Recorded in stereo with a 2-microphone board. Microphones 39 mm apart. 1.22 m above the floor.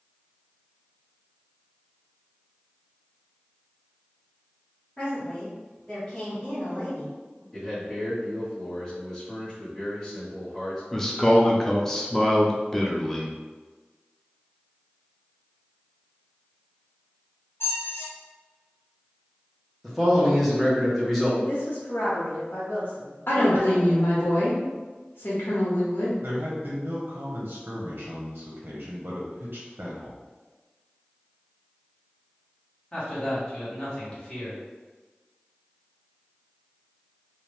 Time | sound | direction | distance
5.0 | a woman speaking | 10° left (ahead or behind) | 1.7 m
7.5 | a man speaking | centre (ahead or behind) | 1.7 m
10.9 | a man speaking | 10° left (ahead or behind) | 0.6 m
17.6 | a squeak | 75° left (ahead or behind) | 0.9 m
19.8 | a man speaking | centre (ahead or behind) | 1.0 m
21.4 | a woman speaking | 70° left (ahead or behind) | 1.2 m
23.3 | a woman speaking | 70° left (ahead or behind) | 1.3 m
26.2 | a man speaking | 60° right (ahead or behind) | 0.6 m
32.9 | a man speaking | 20° left (ahead or behind) | 1.5 m